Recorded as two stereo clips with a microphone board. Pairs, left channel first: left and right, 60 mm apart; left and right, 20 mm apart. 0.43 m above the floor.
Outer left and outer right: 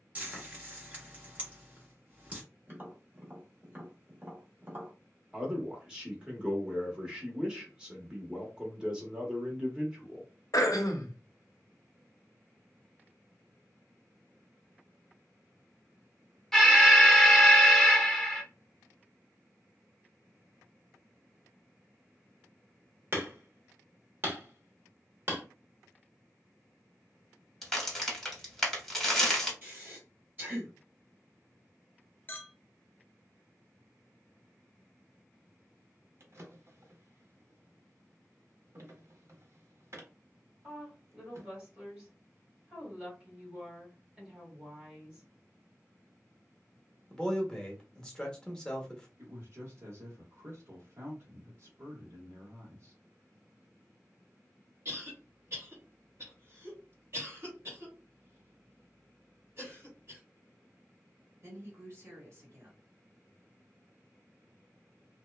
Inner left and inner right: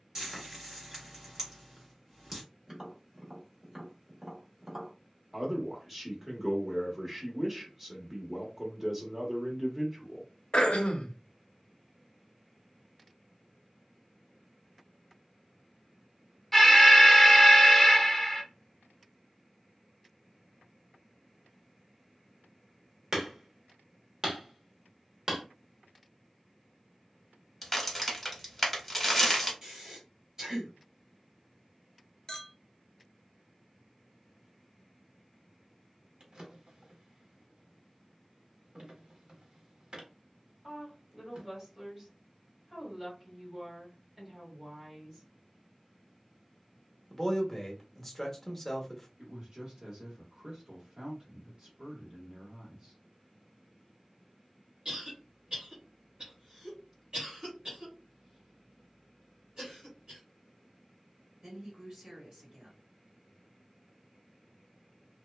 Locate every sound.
0.1 s frying: 20° right (ahead or behind), 1.3 m
2.7 s tapping: 30° right (ahead or behind), 1.2 m
5.3 s a man speaking: 10° right (ahead or behind), 0.8 m
10.5 s throat clearing: 75° left (ahead or behind), 0.6 m
16.5 s an alarm: 10° left (ahead or behind), 0.6 m
23.1 s hammering: 35° right (ahead or behind), 0.9 m
27.6 s a crack: 5° left (ahead or behind), 1.0 m
29.6 s breathing: 30° right (ahead or behind), 1.6 m
32.3 s a clink: 35° left (ahead or behind), 0.6 m
36.2 s a drawer: 50° right (ahead or behind), 0.8 m
40.6 s a woman speaking: 15° right (ahead or behind), 1.6 m
47.1 s a man speaking: 15° left (ahead or behind), 0.8 m
49.2 s a man speaking: 45° right (ahead or behind), 1.0 m
54.9 s a cough: 40° right (ahead or behind), 1.8 m
61.4 s a woman speaking: 40° right (ahead or behind), 1.7 m